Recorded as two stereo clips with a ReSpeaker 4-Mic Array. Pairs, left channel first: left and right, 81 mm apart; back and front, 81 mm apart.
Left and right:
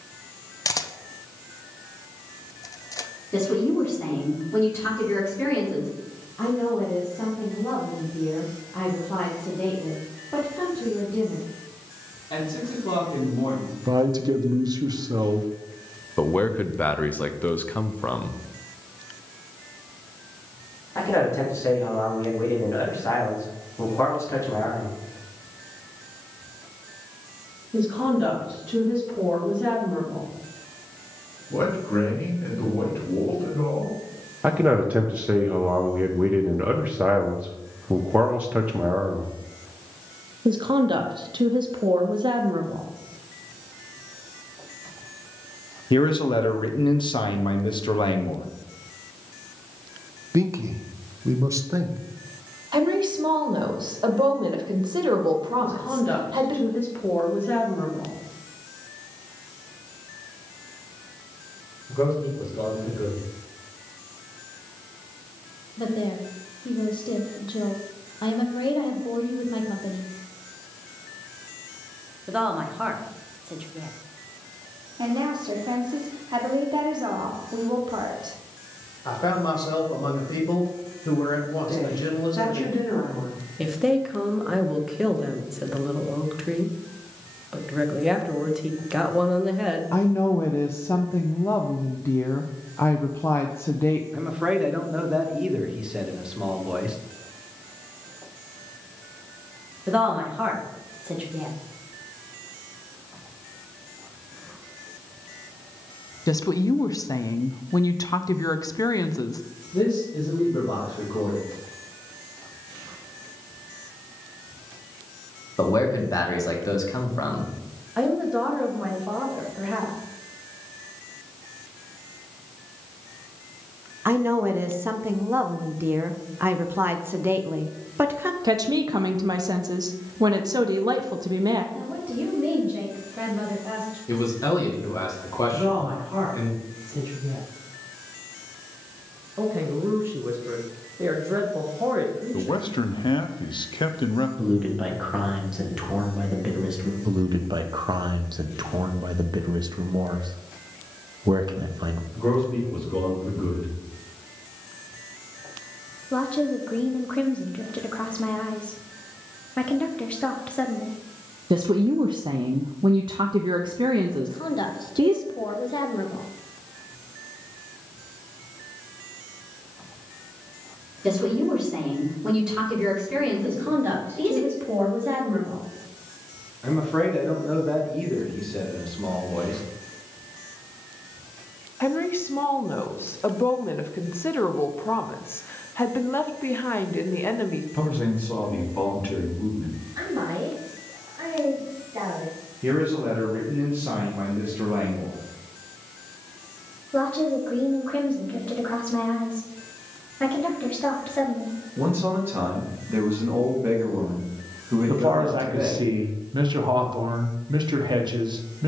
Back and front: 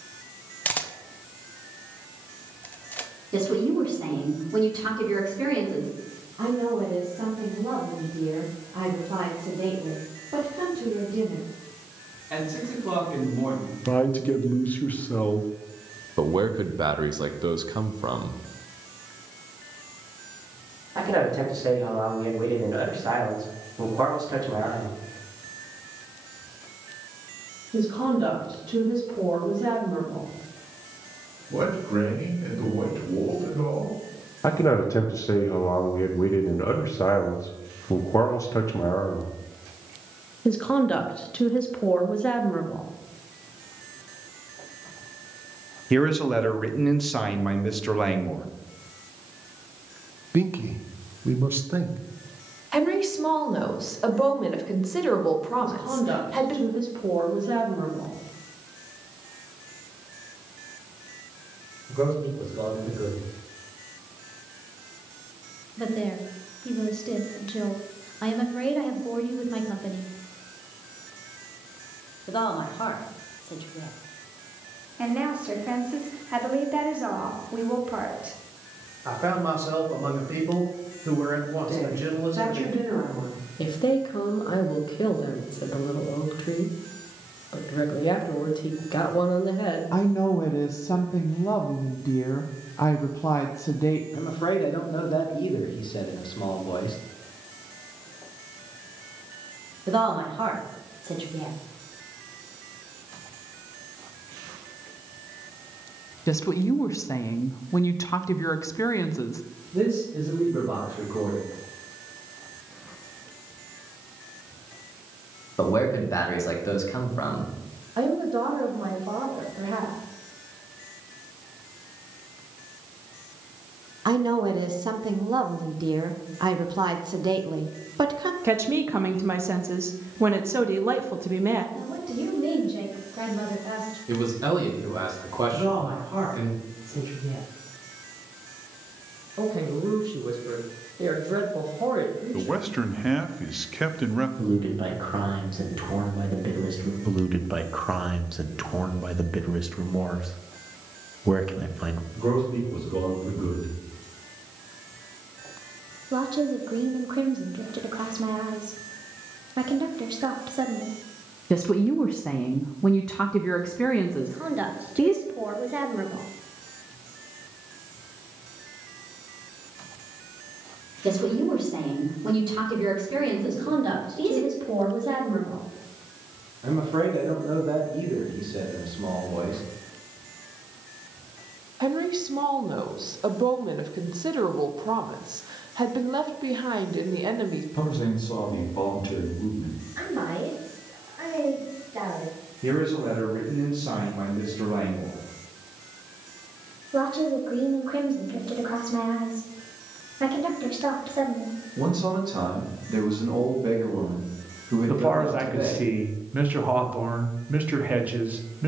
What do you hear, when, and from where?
0.7 s a camera shutter: 115° left, 0.6 m
3.3 s a woman speaking: 30° left, 3.5 m
6.4 s a woman speaking: 15° left, 1.5 m
12.3 s a man speaking: 75° left, 3 m
13.9 s a man speaking: 115° right, 0.8 m
16.2 s a man speaking: 20° left, 0.6 m
20.9 s a man speaking: 35° left, 2 m
27.7 s a woman speaking: 10° right, 4 m
31.5 s a man speaking: 30° left, 3 m
34.4 s a man speaking: 155° right, 0.6 m
40.5 s a woman speaking: 105° right, 0.7 m
45.9 s a man speaking: 90° left, 0.8 m
50.3 s a man speaking: 55° right, 0.7 m
52.7 s a woman speaking: 90° right, 1.3 m
55.6 s a woman speaking: 25° left, 1.7 m
61.9 s a man speaking: 45° left, 2 m
65.8 s a woman speaking: 100° left, 1.2 m
72.3 s a woman speaking: 170° right, 1.0 m
75.0 s a woman speaking: 75° right, 1.2 m
79.0 s a man speaking: 55° left, 1.6 m
81.7 s a woman speaking: 40° left, 3 m
83.6 s a woman speaking: 175° right, 1.1 m
89.9 s a woman speaking: 140° left, 0.5 m
94.1 s a man speaking: 170° right, 1.1 m
99.9 s a woman speaking: 15° right, 1.7 m
106.3 s a woman speaking: 130° left, 0.5 m
109.7 s a man speaking: 60° left, 1.9 m
115.6 s a man speaking: 130° left, 1.3 m
118.0 s a woman speaking: 10° right, 1.8 m
124.0 s a woman speaking: 30° right, 0.7 m
128.4 s a woman speaking: 55° right, 0.8 m
131.7 s a woman speaking: 20° right, 3.5 m
134.1 s a man speaking: 40° left, 1.9 m
135.5 s a woman speaking: 45° right, 4.5 m
139.4 s a man speaking: 30° right, 1.0 m
142.3 s a man speaking: 85° left, 0.7 m
144.4 s a man speaking: 10° right, 1.6 m
147.1 s a man speaking: 85° right, 0.7 m
152.1 s a man speaking: 15° left, 4 m
156.1 s a woman speaking: 15° left, 0.7 m
161.5 s a woman speaking: 100° right, 0.5 m
164.2 s a woman speaking: 70° left, 1.0 m
171.0 s a woman speaking: 10° right, 4 m
173.4 s a woman speaking: 30° right, 2.5 m
176.6 s a man speaking: 10° left, 2.0 m
181.8 s a woman speaking: 25° left, 0.7 m
187.7 s a man speaking: 160° left, 1.7 m
189.9 s a woman speaking: 50° right, 3.5 m
192.6 s a man speaking: 25° right, 1.4 m
196.9 s a woman speaking: 15° left, 2.5 m
201.8 s a man speaking: 30° right, 2 m
204.9 s a man speaking: 70° right, 1.1 m